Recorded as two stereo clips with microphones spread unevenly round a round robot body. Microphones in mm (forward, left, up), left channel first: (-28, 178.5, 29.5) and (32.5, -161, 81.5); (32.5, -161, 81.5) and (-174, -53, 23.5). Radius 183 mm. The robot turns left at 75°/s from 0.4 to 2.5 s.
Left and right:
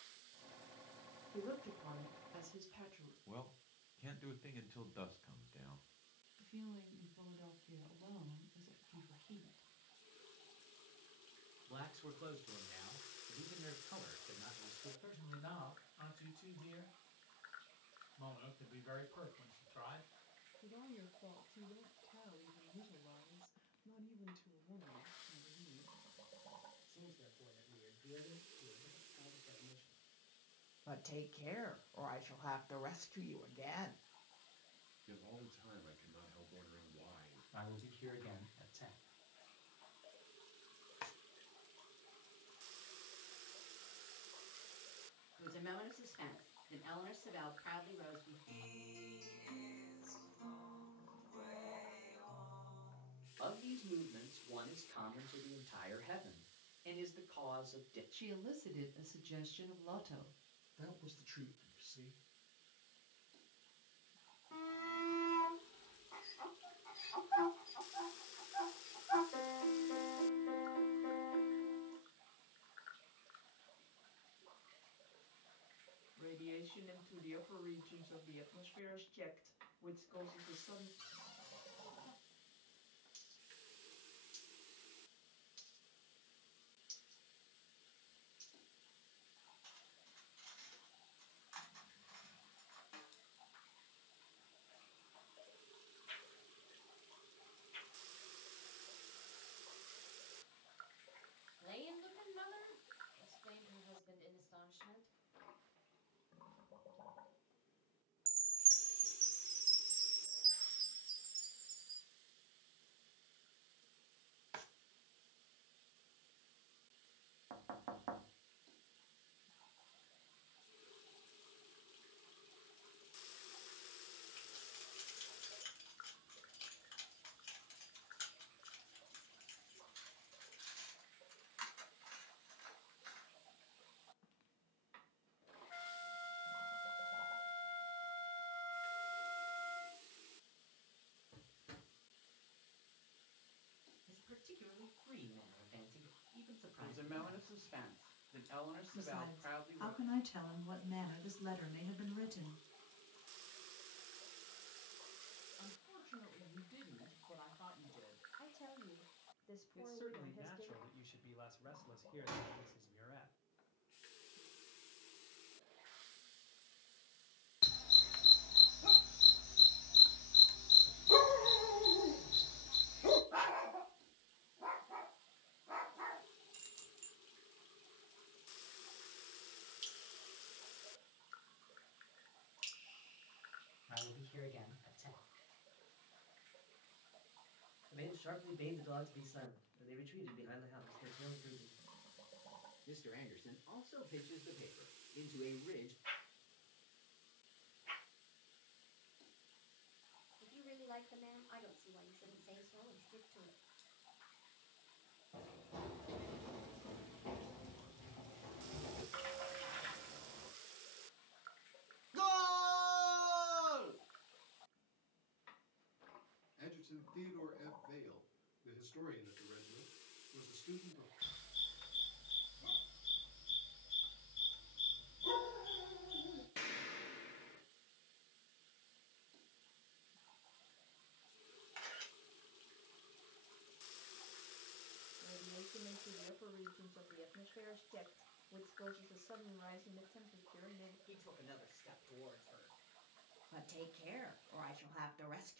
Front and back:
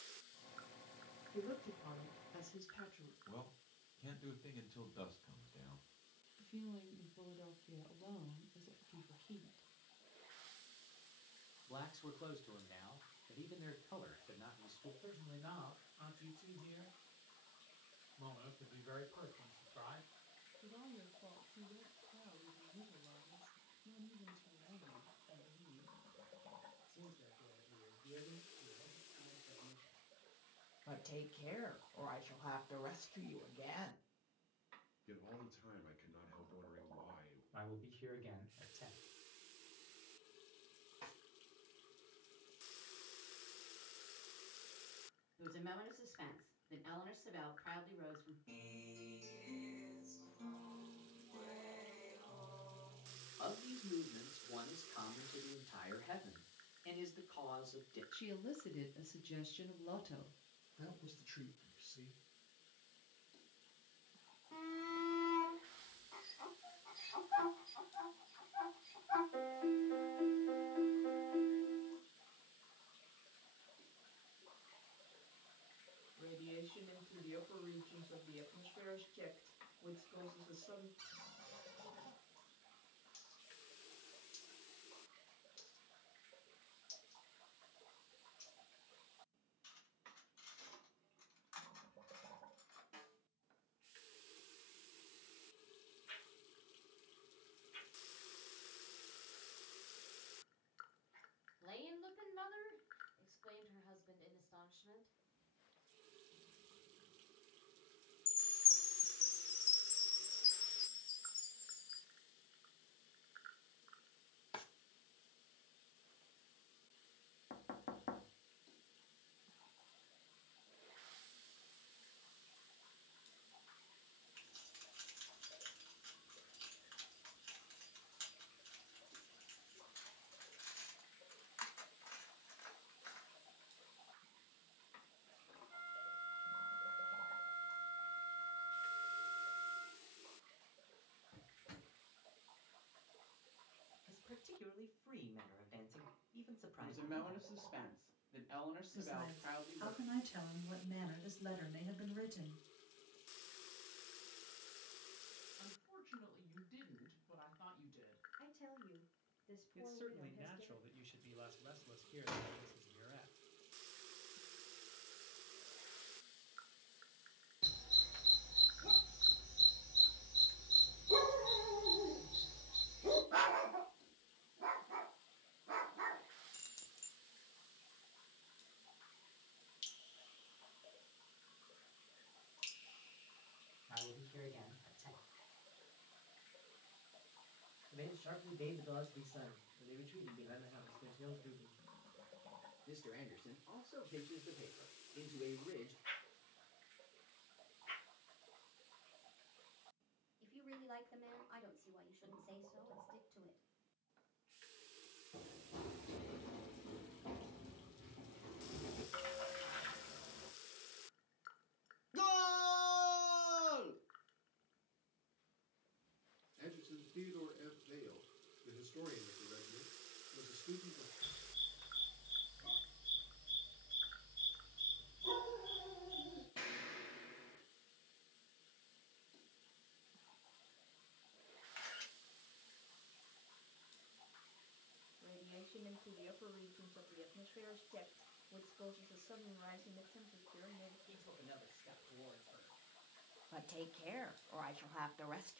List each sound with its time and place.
1.3 s a woman speaking: 35° left, 0.9 m; by 3.2 s 50° right, 0.9 m
3.3 s a man speaking: 50° left, 0.5 m
6.4 s a woman speaking: 105° right, 0.8 m
11.7 s a man speaking: 115° right, 0.8 m
15.0 s a man speaking: 80° left, 1.3 m
20.6 s a woman speaking: 115° left, 0.6 m
26.9 s a man speaking: 35° left, 1.4 m
30.9 s a woman speaking: 55° left, 0.5 m
35.1 s a man speaking: 50° right, 0.6 m
37.5 s a man speaking: 95° left, 1.3 m
41.0 s a drawer: 85° left, 0.6 m
45.4 s a woman speaking: 55° left, 2.0 m
48.5 s a guitar: 55° left, 1.4 m
53.4 s a man speaking: 20° right, 1.3 m
58.1 s a woman speaking: 70° right, 0.6 m
60.8 s a man speaking: 35° right, 0.9 m
64.5 s a shout: 55° left, 0.8 m
69.3 s a piano: 45° left, 1.7 m
76.2 s a woman speaking: 125° left, 1.7 m
81.0 s a cupboard door: 170° left, 0.7 m
83.1 s a dropped coin: 10° right, 1.0 m
89.6 s cutlery clinking: 45° right, 1.2 m
92.9 s a snare drum: 115° left, 0.9 m
96.1 s a whoosh: 30° left, 1.0 m
101.6 s a woman speaking: 50° left, 2 m
108.3 s a chime: 50° right, 0.7 m
114.5 s a drawer: 100° right, 0.5 m
117.5 s knocking: 90° right, 0.5 m
124.4 s keys jangling: 115° left, 1.6 m
129.9 s cutlery clinking: 115° right, 0.8 m
135.7 s a flute: 55° left, 0.6 m
141.3 s a drawer: 5° right, 1.0 m
144.1 s a man speaking: 120° right, 1.2 m
146.8 s a woman speaking: 175° right, 1.3 m
148.9 s a woman speaking: 125° left, 1.9 m
155.6 s a woman speaking: 35° left, 0.9 m
158.4 s a woman speaking: 30° left, 0.7 m
159.8 s a man speaking: 160° left, 0.6 m
162.3 s a gunshot: 120° right, 0.8 m
167.6 s a dog barking: 80° left, 0.6 m
173.3 s a dog barking: 165° right, 0.6 m
176.5 s keys jangling: 110° right, 0.6 m
179.8 s dripping: 15° right, 0.8 m
183.9 s a man speaking: 55° left, 1.8 m
187.9 s a man speaking: 60° left, 1.1 m
192.9 s a man speaking: 75° left, 1.2 m
196.0 s a whoosh: 15° right, 1.3 m
200.4 s a woman speaking: 100° left, 1.7 m
205.3 s running footsteps: 20° right, 1.4 m; by 209.0 s 100° left, 1.4 m
209.1 s a splash: 40° right, 1.2 m
212.1 s a shout: 90° right, 0.6 m
216.6 s a man speaking: 140° left, 1.6 m
221.2 s a dog barking: 55° left, 1.6 m
226.6 s an explosion: 50° left, 0.8 m
231.8 s a camera shutter: 35° right, 0.9 m
235.2 s a woman speaking: 150° left, 0.6 m
241.1 s a man speaking: 35° left, 1.4 m
243.5 s a woman speaking: 140° right, 0.7 m